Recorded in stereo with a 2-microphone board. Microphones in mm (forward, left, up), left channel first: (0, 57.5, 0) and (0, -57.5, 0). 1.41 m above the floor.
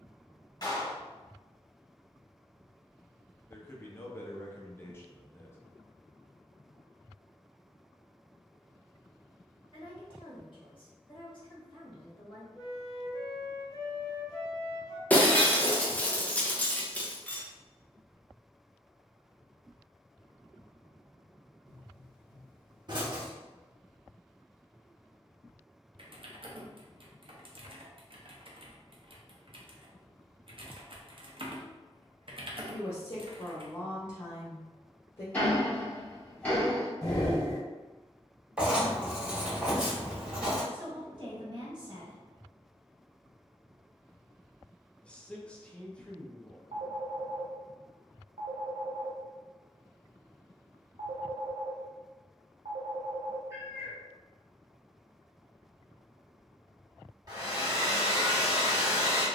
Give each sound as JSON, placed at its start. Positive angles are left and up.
{"t": 0.6, "sound": "a clap", "side_deg": 35, "distance_m": 1.4}
{"t": 3.5, "sound": "a man speaking", "side_deg": 20, "distance_m": 0.7}
{"t": 9.7, "sound": "a woman speaking", "side_deg": 50, "distance_m": 1.2}
{"t": 12.6, "sound": "a flute", "side_deg": 35, "distance_m": 0.7}
{"t": 15.1, "sound": "breaking glass", "side_deg": 15, "distance_m": 0.6}
{"t": 21.7, "sound": "a pop", "side_deg": -40, "distance_m": 0.7}
{"t": 26.0, "sound": "typing on a keyboard", "side_deg": -50, "distance_m": 0.5}
{"t": 32.7, "sound": "a woman speaking", "side_deg": 45, "distance_m": 1.0}
{"t": 35.3, "sound": "ticking", "side_deg": 15, "distance_m": 1.0}
{"t": 37.0, "sound": "breathing", "side_deg": 30, "distance_m": 1.7}
{"t": 38.6, "sound": "writing", "side_deg": -10, "distance_m": 1.3}
{"t": 40.7, "sound": "a woman speaking", "side_deg": -45, "distance_m": 1.4}
{"t": 45.0, "sound": "a man speaking", "side_deg": 10, "distance_m": 0.6}
{"t": 46.7, "sound": "a phone ringing", "side_deg": -70, "distance_m": 0.8}
{"t": 53.5, "sound": "a cat meowing", "side_deg": -25, "distance_m": 1.3}
{"t": 57.3, "sound": "a hair dryer", "side_deg": -35, "distance_m": 1.1}